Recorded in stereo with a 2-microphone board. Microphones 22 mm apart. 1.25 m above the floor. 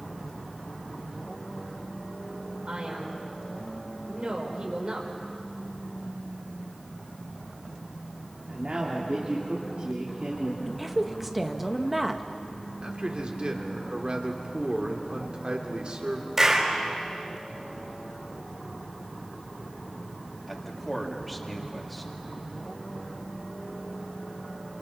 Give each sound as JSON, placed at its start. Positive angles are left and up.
{"t": 2.7, "sound": "a man speaking", "side_deg": -60, "distance_m": 4.5}
{"t": 8.5, "sound": "a man speaking", "side_deg": -75, "distance_m": 3.0}
{"t": 10.7, "sound": "a woman speaking", "side_deg": -10, "distance_m": 1.6}
{"t": 12.8, "sound": "a man speaking", "side_deg": -45, "distance_m": 3.0}
{"t": 16.4, "sound": "a clap", "side_deg": -20, "distance_m": 4.5}
{"t": 20.5, "sound": "a man speaking", "side_deg": 0, "distance_m": 2.5}